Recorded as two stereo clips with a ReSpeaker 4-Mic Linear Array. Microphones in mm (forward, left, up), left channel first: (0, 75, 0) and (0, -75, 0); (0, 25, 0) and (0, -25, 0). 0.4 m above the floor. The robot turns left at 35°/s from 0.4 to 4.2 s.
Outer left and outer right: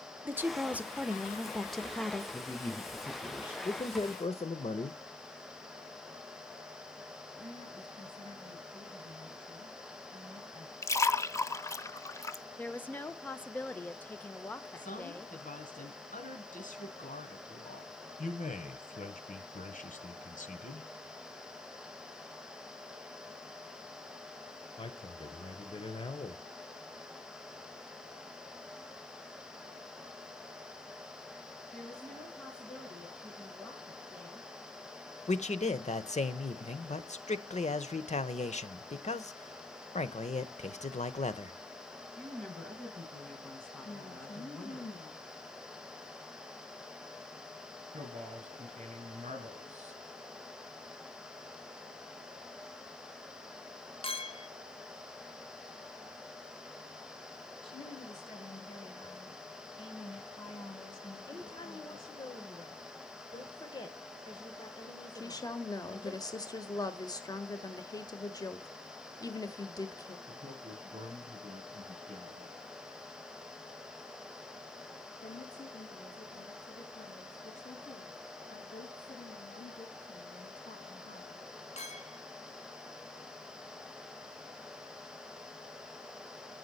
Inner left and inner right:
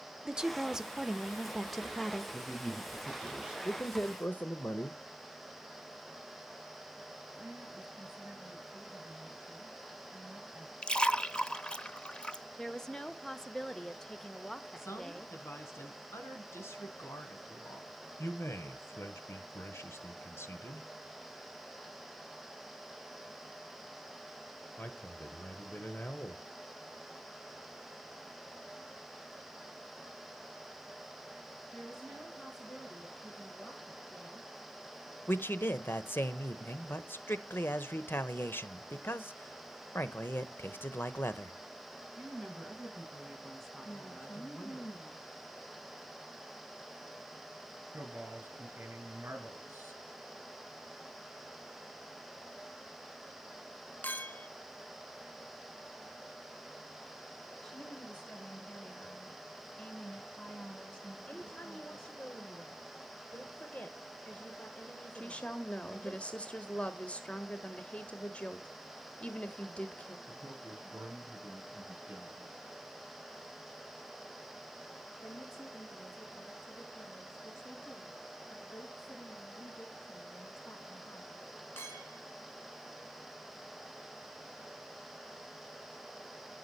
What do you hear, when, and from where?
0.2 s a woman speaking: 15° right (ahead or behind), 1.0 m; by 2.2 s 5° left (ahead or behind), 1.0 m
2.3 s a man speaking: 25° left, 8 m; by 3.5 s 15° right, 8 m
3.6 s a man speaking: 30° left (ahead or behind), 1.0 m; by 5.0 s 40° left (ahead or behind), 1.0 m
7.3 s a woman speaking: 40° right (ahead or behind), 5.5 m
10.8 s a splash: 20° left (ahead or behind), 0.8 m
12.6 s a woman speaking: 10° left (ahead or behind), 0.8 m
14.8 s a woman speaking: 60° left (ahead or behind), 4 m
18.2 s a man speaking: 60° left (ahead or behind), 1.8 m
24.8 s a man speaking: 35° left (ahead or behind), 1.4 m
31.7 s a woman speaking: 5° left (ahead or behind), 4.5 m
35.3 s a man speaking: 50° left (ahead or behind), 1.1 m
42.2 s a woman speaking: 5° left (ahead or behind), 4.5 m
43.9 s a woman speaking: 65° left (ahead or behind), 3.5 m
47.9 s a man speaking: 45° right (ahead or behind), 3.5 m
54.0 s a clink: 35° left (ahead or behind), 0.7 m
57.6 s a woman speaking: 35° left (ahead or behind), 3 m
61.3 s a woman speaking: 30° left (ahead or behind), 1.8 m
65.2 s a woman speaking: 25° left (ahead or behind), 1.5 m
70.3 s a man speaking: 35° right (ahead or behind), 8.5 m
75.2 s a woman speaking: 50° left (ahead or behind), 4 m
81.8 s a clink: 45° left (ahead or behind), 2.5 m